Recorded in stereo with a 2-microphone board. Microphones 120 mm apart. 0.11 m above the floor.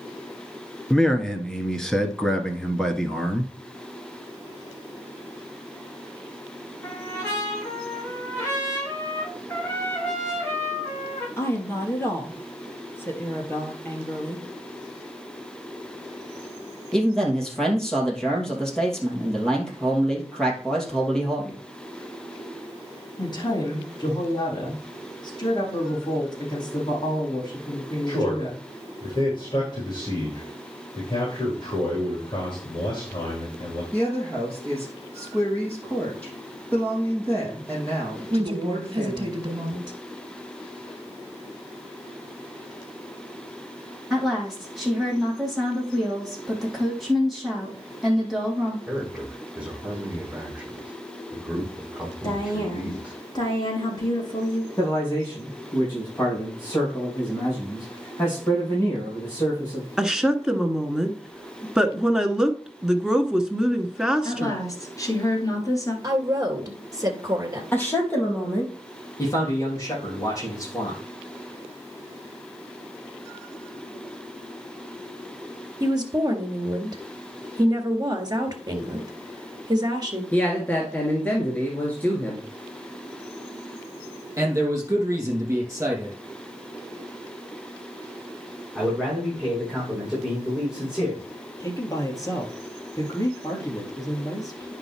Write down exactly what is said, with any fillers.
"Come here," Aunt Amy said, grabbing him by the arm. "I am not at all," said Arabella angrily. Even then his friends saw the germs of the statesman in the lank, homely, crack-voiced hobbledehoy. In time, Jehoiada stirred up a revolt against the Baal worshiping Queen of Judah. If they had stuck to the siege, the capture of Troy would have cost them less time and less. The other house is Squeries Court, belonging then and now to the Ward family. Hesitated a moment. At last, she heard not the sound of wheels, but the coachman's shout and the dull rump. Character is a harmony of action, a group of complementary beings. Diane, how beautiful you... Civilization, which is part of the circle of his imaginings, has spread a veneer over the surface of... I shut them a moment, but when I looked, the grove was moving faster. At last, she heard not the sound... I rode, said Corida. I shut them a moment. He found a young shepherd watching his flock. He was born in England. He never was out of England. His ashes... He added that an indemnity was due him. And there was good reason to be excited. I would rather be paid the compliment of being believed sincere. Taken by itself, the Greek argument is a nice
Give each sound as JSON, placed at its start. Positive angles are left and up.
{"t": 0.9, "sound": "a man speaking", "side_deg": 5, "distance_m": 1.3}
{"t": 6.8, "sound": "a trumpet", "side_deg": 15, "distance_m": 3.5}
{"t": 11.4, "sound": "a woman speaking", "side_deg": 20, "distance_m": 2.5}
{"t": 16.9, "sound": "a man speaking", "side_deg": 5, "distance_m": 3.5}
{"t": 23.2, "sound": "a woman speaking", "side_deg": 35, "distance_m": 6.0}
{"t": 28.1, "sound": "a man speaking", "side_deg": 35, "distance_m": 5.5}
{"t": 33.9, "sound": "a woman speaking", "side_deg": 10, "distance_m": 5.0}
{"t": 38.3, "sound": "a woman speaking", "side_deg": -35, "distance_m": 1.6}
{"t": 44.1, "sound": "a woman speaking", "side_deg": 0, "distance_m": 5.0}
{"t": 48.9, "sound": "a man speaking", "side_deg": -10, "distance_m": 5.0}
{"t": 52.2, "sound": "a woman speaking", "side_deg": 35, "distance_m": 5.5}
{"t": 54.8, "sound": "a man speaking", "side_deg": 15, "distance_m": 7.0}
{"t": 60.0, "sound": "a woman speaking", "side_deg": -5, "distance_m": 1.1}
{"t": 64.2, "sound": "a woman speaking", "side_deg": 25, "distance_m": 2.5}
{"t": 66.0, "sound": "a woman speaking", "side_deg": -30, "distance_m": 2.5}
{"t": 67.7, "sound": "a woman speaking", "side_deg": 15, "distance_m": 4.5}
{"t": 69.2, "sound": "a man speaking", "side_deg": 25, "distance_m": 5.5}
{"t": 75.8, "sound": "a woman speaking", "side_deg": -35, "distance_m": 2.0}
{"t": 80.3, "sound": "a man speaking", "side_deg": 15, "distance_m": 2.0}
{"t": 84.4, "sound": "a man speaking", "side_deg": -25, "distance_m": 5.0}
{"t": 88.8, "sound": "a man speaking", "side_deg": -10, "distance_m": 6.0}
{"t": 91.6, "sound": "a man speaking", "side_deg": 30, "distance_m": 2.5}